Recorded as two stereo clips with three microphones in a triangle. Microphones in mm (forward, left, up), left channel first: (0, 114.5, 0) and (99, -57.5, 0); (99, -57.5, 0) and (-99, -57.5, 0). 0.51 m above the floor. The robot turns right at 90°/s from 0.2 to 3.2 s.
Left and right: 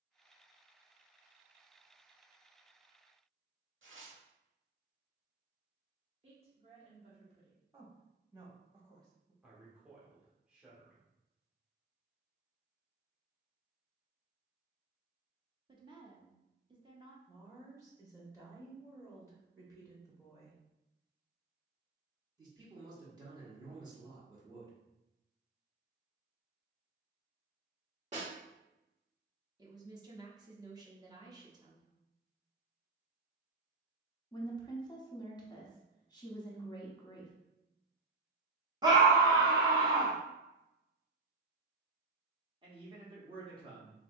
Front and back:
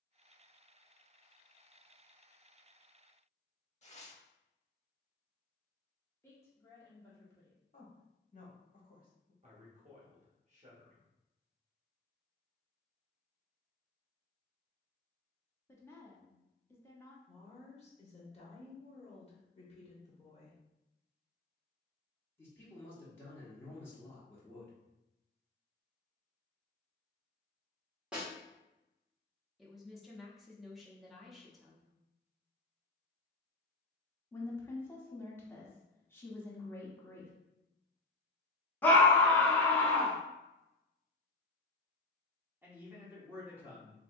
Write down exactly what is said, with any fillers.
Baked bread and butter pudding. Oh, no, of course. I recoiled, shuddering. But, madam, is there not— Mars is a dying world, repeated the boy. These people must have done an enormous lot with wood. It was Mister Max's notion that I should tell you. When the princess learnt this, she was in great grief. Ah! And even if it were to come,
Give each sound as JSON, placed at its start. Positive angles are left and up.
{"t": 3.8, "sound": "tearing paper", "azimuth_deg": -60, "distance_m": 0.7}
{"t": 6.2, "sound": "a woman speaking", "azimuth_deg": -65, "distance_m": 1.1}
{"t": 7.7, "sound": "a woman speaking", "azimuth_deg": 0, "distance_m": 1.1}
{"t": 9.4, "sound": "a man speaking", "azimuth_deg": -145, "distance_m": 1.0}
{"t": 15.7, "sound": "a woman speaking", "azimuth_deg": -55, "distance_m": 0.6}
{"t": 17.3, "sound": "a woman speaking", "azimuth_deg": -5, "distance_m": 1.0}
{"t": 22.4, "sound": "a man speaking", "azimuth_deg": -55, "distance_m": 1.1}
{"t": 28.1, "sound": "a snare drum", "azimuth_deg": -95, "distance_m": 1.7}
{"t": 29.6, "sound": "a woman speaking", "azimuth_deg": -90, "distance_m": 0.7}
{"t": 34.3, "sound": "a woman speaking", "azimuth_deg": 70, "distance_m": 0.8}
{"t": 38.8, "sound": "a scream", "azimuth_deg": -60, "distance_m": 0.6}
{"t": 42.6, "sound": "a man speaking", "azimuth_deg": -105, "distance_m": 1.1}